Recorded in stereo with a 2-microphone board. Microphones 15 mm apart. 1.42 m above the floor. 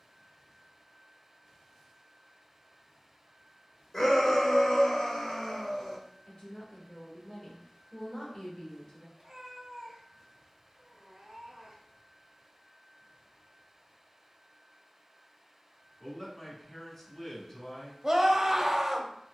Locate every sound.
3.9 s a shout: 30° left (ahead or behind), 1.0 m; by 6.0 s 60° left (ahead or behind), 1.3 m
6.3 s a woman speaking: 55° left (ahead or behind), 1.8 m
9.2 s a cat meowing: 40° right (ahead or behind), 1.1 m
16.0 s a man speaking: 20° left (ahead or behind), 1.4 m
18.0 s a scream: 30° right (ahead or behind), 0.5 m